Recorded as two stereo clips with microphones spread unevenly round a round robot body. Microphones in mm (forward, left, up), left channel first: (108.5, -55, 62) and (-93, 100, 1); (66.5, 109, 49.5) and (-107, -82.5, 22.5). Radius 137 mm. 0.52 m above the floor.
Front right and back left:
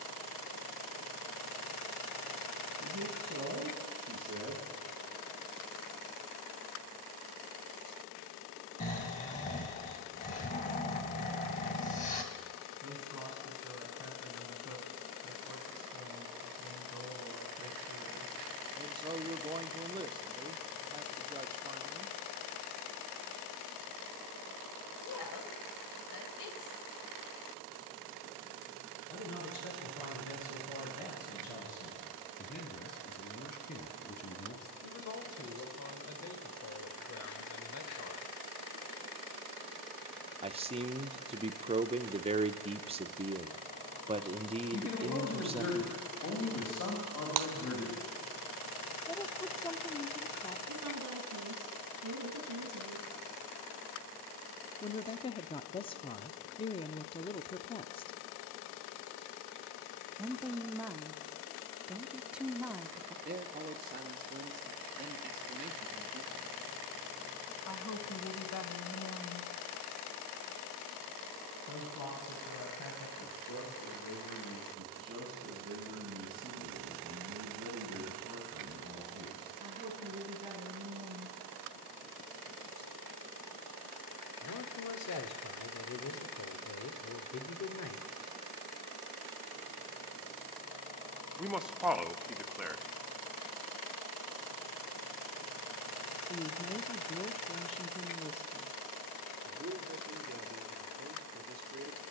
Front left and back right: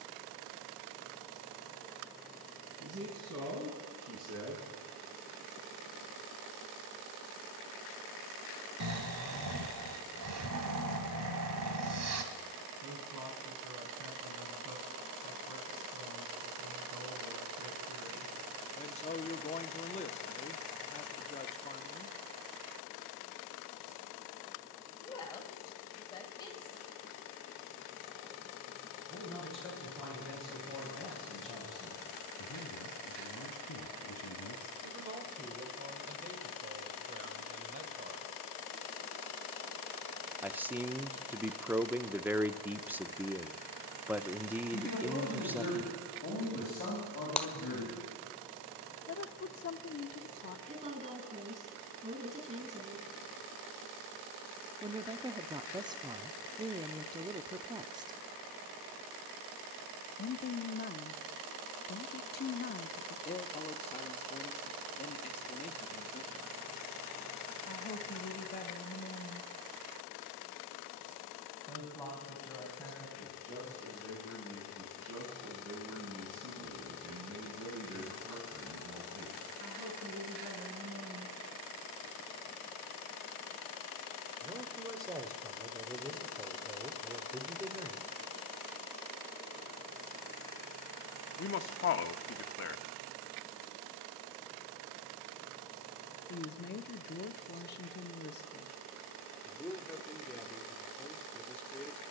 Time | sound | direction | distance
2.8 | a man speaking | 150° right | 5 m
8.8 | snoring | 105° right | 1.9 m
12.8 | a man speaking | 135° right | 4.5 m
18.7 | a man speaking | 105° left | 0.8 m
25.0 | a woman speaking | 30° right | 3 m
29.1 | a man speaking | 40° right | 8 m
32.4 | a man speaking | 20° left | 4 m
34.8 | a man speaking | 75° right | 2.5 m
40.4 | a man speaking | 160° left | 0.7 m
44.7 | a man speaking | 10° right | 4 m
47.4 | breaking glass | 130° left | 1.3 m
49.1 | a woman speaking | 45° left | 0.8 m
50.7 | a woman speaking | 165° left | 4 m
54.8 | a woman speaking | 110° right | 0.6 m
60.2 | a woman speaking | 80° left | 0.8 m
63.2 | a man speaking | 115° left | 0.9 m
67.7 | a woman speaking | 10° right | 2 m
71.7 | a man speaking | 30° right | 4 m
73.2 | a man speaking | 35° right | 8.5 m
74.8 | a man speaking | 150° right | 5 m
79.6 | a woman speaking | 145° right | 6.5 m
84.4 | a man speaking | 60° right | 1.7 m
91.4 | a man speaking | 70° left | 0.8 m
96.3 | a woman speaking | 30° left | 0.9 m
99.5 | a man speaking | 135° left | 1.5 m